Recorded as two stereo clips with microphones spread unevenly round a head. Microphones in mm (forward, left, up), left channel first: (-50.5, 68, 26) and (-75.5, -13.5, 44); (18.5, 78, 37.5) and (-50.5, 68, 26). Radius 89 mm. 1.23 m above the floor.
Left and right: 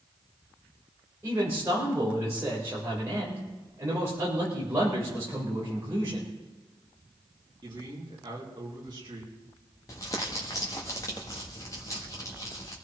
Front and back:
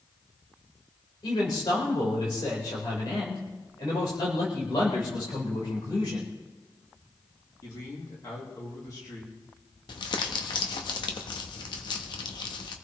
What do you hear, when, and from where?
1.2 s a man speaking: 35° right, 4.5 m
7.6 s a man speaking: 50° right, 3 m
9.9 s crumpling: straight ahead, 1.2 m